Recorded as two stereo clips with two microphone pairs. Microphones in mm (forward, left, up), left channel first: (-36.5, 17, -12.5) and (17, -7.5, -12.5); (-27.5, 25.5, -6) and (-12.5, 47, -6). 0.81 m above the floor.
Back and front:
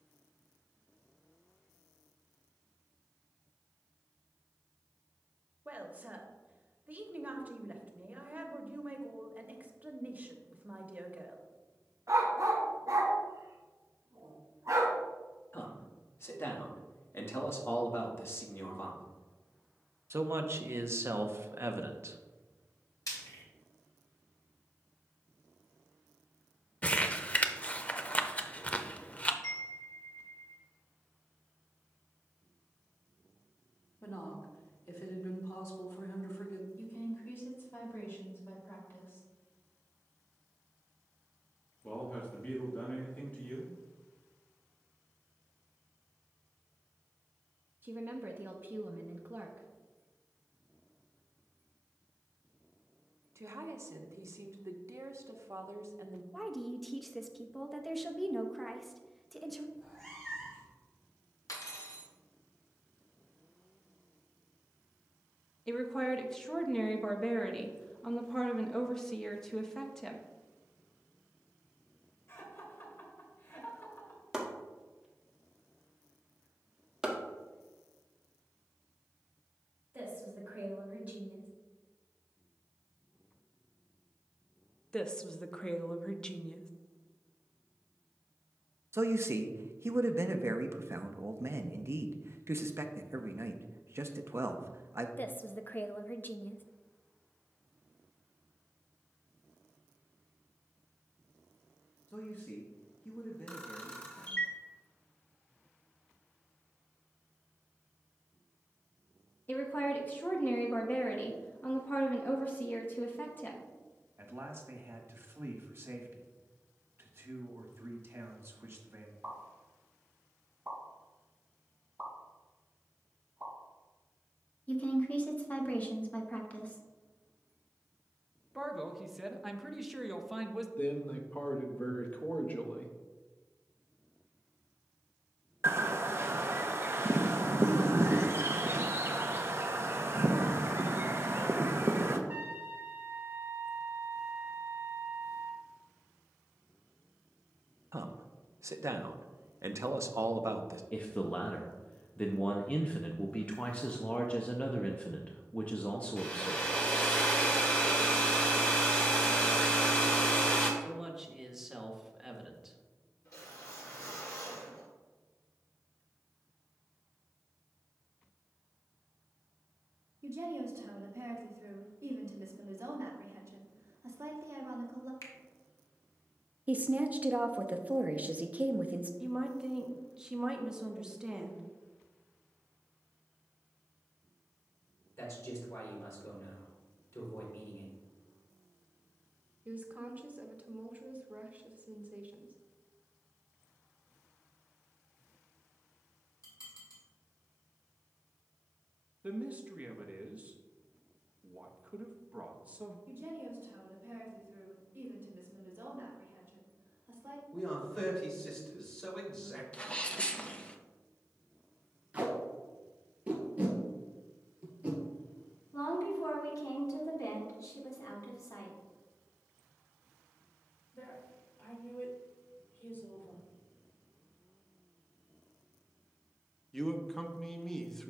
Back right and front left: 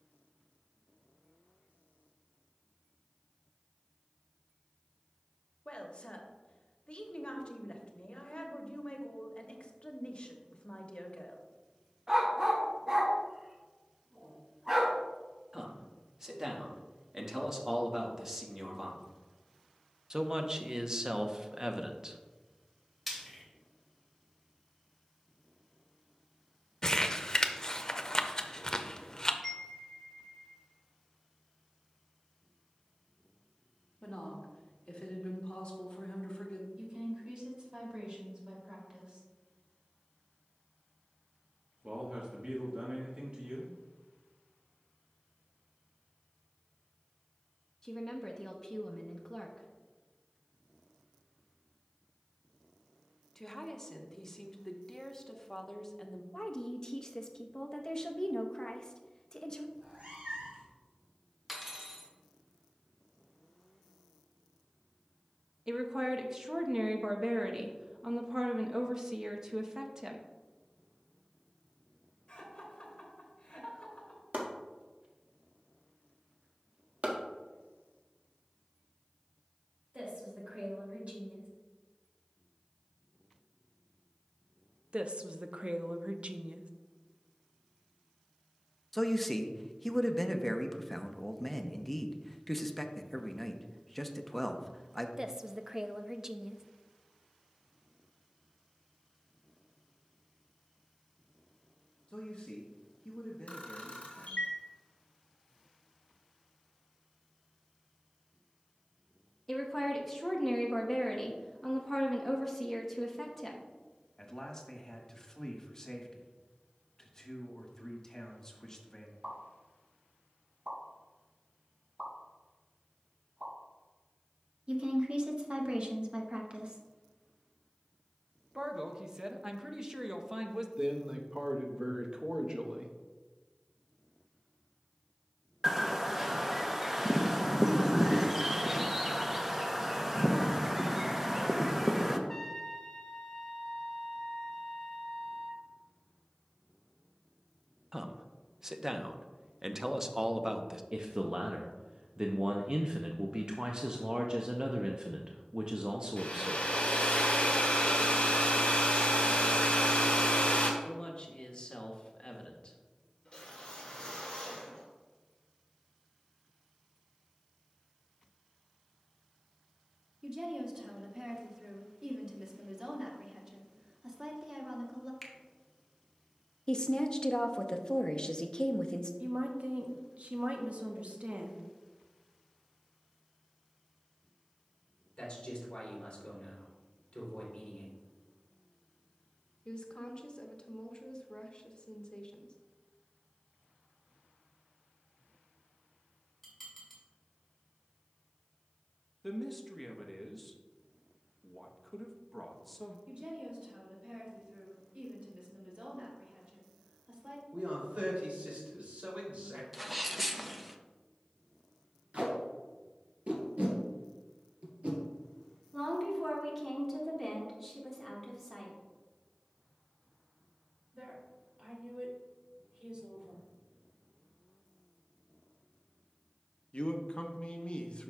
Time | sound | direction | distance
5.7 | a woman speaking | 85° right | 1.0 m
12.1 | a dog barking | 5° right | 1.6 m
15.5 | a man speaking | 125° left | 1.2 m
20.1 | a man speaking | straight ahead | 0.7 m
23.1 | frying | 140° left | 1.8 m
26.8 | crumpling | 175° right | 0.5 m
29.4 | a chime | 160° left | 3 m
34.0 | a woman speaking | 170° right | 1.9 m
36.8 | a woman speaking | 110° left | 3 m
41.8 | a man speaking | 95° left | 1.1 m
47.8 | a woman speaking | 60° right | 0.7 m
53.4 | a woman speaking | 55° right | 0.9 m
56.3 | a woman speaking | 120° right | 0.8 m
59.8 | a cat meowing | 70° left | 3 m
61.5 | cutlery clinking | 135° left | 1.2 m
65.7 | a woman speaking | 85° left | 0.8 m
72.3 | laughter | 170° right | 3 m
74.3 | chopping | 55° left | 1.5 m
79.9 | a woman speaking | 35° left | 3 m
84.9 | a woman speaking | 80° left | 0.6 m
88.9 | a man speaking | 40° right | 0.6 m
95.2 | a woman speaking | 115° left | 0.5 m
102.1 | a man speaking | 155° right | 0.9 m
103.5 | a camera shutter | 140° right | 1.8 m
109.5 | a woman speaking | 155° left | 0.9 m
114.2 | a man speaking | 65° right | 1.2 m
119.2 | a pop | 35° left | 2.5 m
124.7 | a woman speaking | 95° left | 1.1 m
128.6 | a man speaking | 60° left | 0.7 m
130.8 | a man speaking | 105° left | 1.0 m
135.6 | a bird | 15° right | 0.7 m
142.3 | a trumpet | 60° right | 1.2 m
147.9 | a man speaking | 10° right | 0.6 m
150.9 | a man speaking | 95° left | 0.6 m
156.2 | a hair dryer | 145° right | 1.5 m
160.8 | a man speaking | 105° right | 1.1 m
163.2 | a whoosh | 175° left | 3 m
170.2 | a woman speaking | 5° right | 1.8 m
175.2 | a finger snap | 145° left | 1.1 m
176.7 | a woman speaking | 80° right | 0.6 m
179.2 | a woman speaking | 50° left | 0.9 m
185.2 | a man speaking | straight behind | 3 m
189.7 | a woman speaking | 85° right | 0.9 m
196.4 | dishes clattering | 150° left | 2.5 m
199.2 | a man speaking | 45° right | 0.8 m
203.1 | a woman speaking | 25° left | 3 m
207.5 | a man speaking | 75° left | 3 m
209.7 | a sneeze | 135° left | 0.7 m
212.1 | tape being pulled | 40° left | 2.5 m
215.7 | a woman speaking | 140° left | 1.6 m
220.9 | a woman speaking | 105° left | 2.5 m
226.7 | a man speaking | 125° right | 0.8 m